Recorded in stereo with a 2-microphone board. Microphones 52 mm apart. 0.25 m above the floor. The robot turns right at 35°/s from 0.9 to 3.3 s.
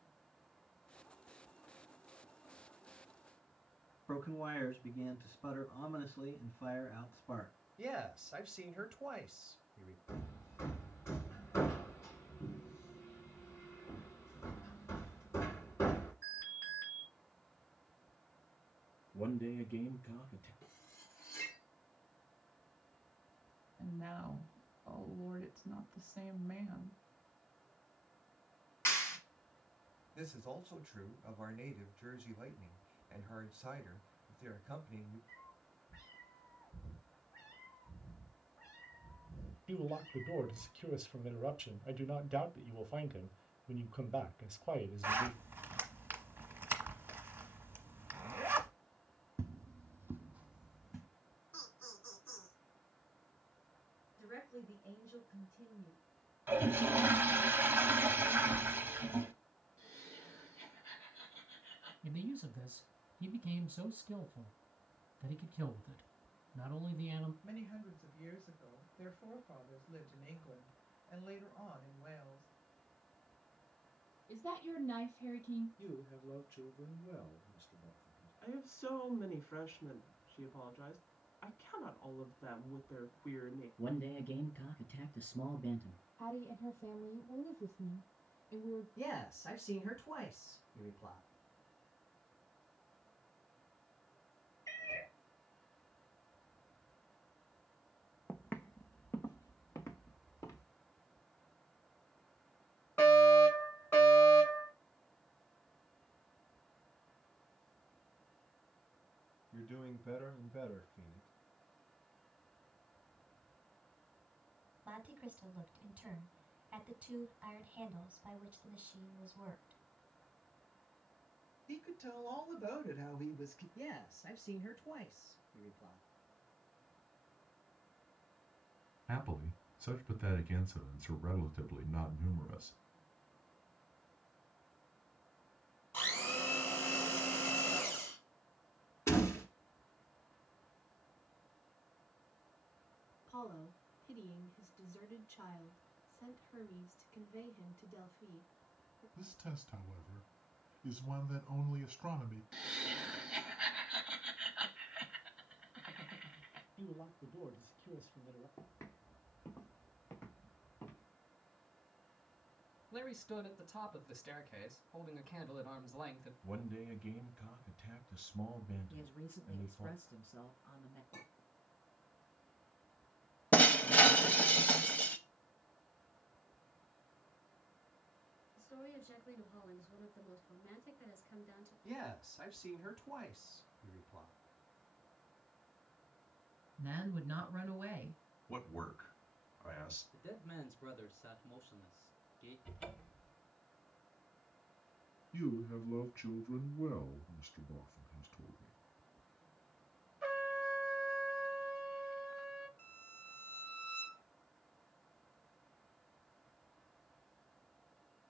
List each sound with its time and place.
4.1 s a man speaking: 45° left (ahead or behind), 2.5 m
7.8 s a man speaking: 15° right (ahead or behind), 0.9 m
10.1 s hammering: 60° left (ahead or behind), 2 m
16.2 s an alarm: 50° left (ahead or behind), 3.5 m
19.1 s a man speaking: 40° left (ahead or behind), 3.5 m
20.6 s cutlery clinking: 60° left (ahead or behind), 2.5 m
23.8 s a woman speaking: 15° right (ahead or behind), 1.1 m
28.9 s a clap: 55° left (ahead or behind), 1.7 m
30.1 s a man speaking: 15° right (ahead or behind), 1.2 m
35.3 s a cat meowing: 85° left, 1.8 m
39.7 s a man speaking: 15° right (ahead or behind), 0.9 m
45.0 s a zipper: 45° right (ahead or behind), 1.0 m
49.4 s footsteps: 70° right (ahead or behind), 0.6 m; by 51.1 s centre (ahead or behind), 0.8 m
51.5 s laughter: 45° left (ahead or behind), 3.5 m
54.2 s a woman speaking: 50° left (ahead or behind), 3 m
56.5 s a toilet flushing: 45° right (ahead or behind), 0.7 m
59.8 s laughter: 65° left (ahead or behind), 3.5 m
62.0 s a man speaking: 35° right (ahead or behind), 1.3 m
67.4 s a woman speaking: 20° left (ahead or behind), 1.2 m
74.3 s a woman speaking: 40° left (ahead or behind), 3.5 m
75.8 s a man speaking: 55° left (ahead or behind), 3.5 m
78.4 s a woman speaking: 55° left (ahead or behind), 2 m
83.8 s a man speaking: 35° left (ahead or behind), 2.5 m
86.2 s a woman speaking: 60° left (ahead or behind), 4.5 m
89.0 s a man speaking: 55° left (ahead or behind), 2.5 m
94.7 s a cat meowing: 85° left, 1.5 m
98.3 s footsteps: 25° left (ahead or behind), 0.6 m; by 100.6 s 75° left (ahead or behind), 2 m
103.0 s a fire alarm: 50° left (ahead or behind), 4 m
109.5 s a man speaking: 20° left (ahead or behind), 1.3 m
114.8 s a woman speaking: 25° right (ahead or behind), 1.3 m
121.7 s a woman speaking: 60° left (ahead or behind), 4 m
123.8 s a man speaking: 55° left (ahead or behind), 5 m
129.1 s a man speaking: 15° right (ahead or behind), 1.4 m
135.9 s a blender: 45° left (ahead or behind), 2.5 m
139.1 s a door slam: 65° left (ahead or behind), 1.4 m
143.3 s a woman speaking: 50° left (ahead or behind), 2.5 m
149.2 s a man speaking: 20° right (ahead or behind), 1.1 m
152.5 s laughter: 15° right (ahead or behind), 1.0 m
156.8 s a man speaking: 45° left (ahead or behind), 1.7 m
158.6 s footsteps: 70° left (ahead or behind), 1.9 m; by 161.0 s 45° left (ahead or behind), 3 m
162.9 s a man speaking: 10° left (ahead or behind), 1.6 m
166.4 s a man speaking: 15° right (ahead or behind), 1.1 m
168.9 s a woman speaking: 35° left (ahead or behind), 2.5 m
171.1 s a clink: 40° left (ahead or behind), 4 m
173.5 s breaking glass: 35° left (ahead or behind), 0.6 m
178.6 s a woman speaking: 50° left (ahead or behind), 3.5 m
181.8 s a man speaking: centre (ahead or behind), 1.8 m
186.8 s a woman speaking: 40° right (ahead or behind), 1.3 m
188.5 s a man speaking: 35° left (ahead or behind), 2.0 m
190.1 s a man speaking: 55° left (ahead or behind), 2.5 m
192.7 s a cupboard door: 20° left (ahead or behind), 0.9 m
195.3 s a man speaking: 60° left (ahead or behind), 2 m
200.2 s a trumpet: 10° right (ahead or behind), 0.7 m
202.8 s a violin: 45° left (ahead or behind), 1.1 m